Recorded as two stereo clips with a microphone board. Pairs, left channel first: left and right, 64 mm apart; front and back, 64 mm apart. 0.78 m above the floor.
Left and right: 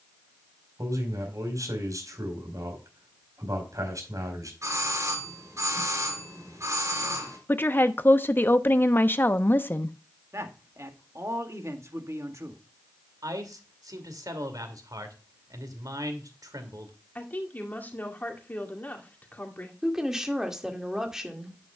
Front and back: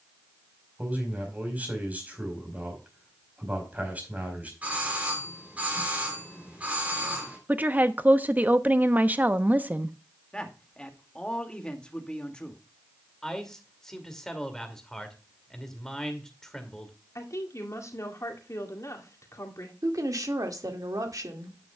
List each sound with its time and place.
0.8 s a man speaking: 115° right, 4.5 m
4.6 s a doorbell: 115° right, 3.5 m
7.5 s a woman speaking: 130° left, 0.8 m
10.3 s a man speaking: 75° right, 1.7 m
13.2 s a man speaking: 85° right, 2.5 m
17.1 s a woman speaking: 30° left, 2 m
19.8 s a woman speaking: 170° right, 1.9 m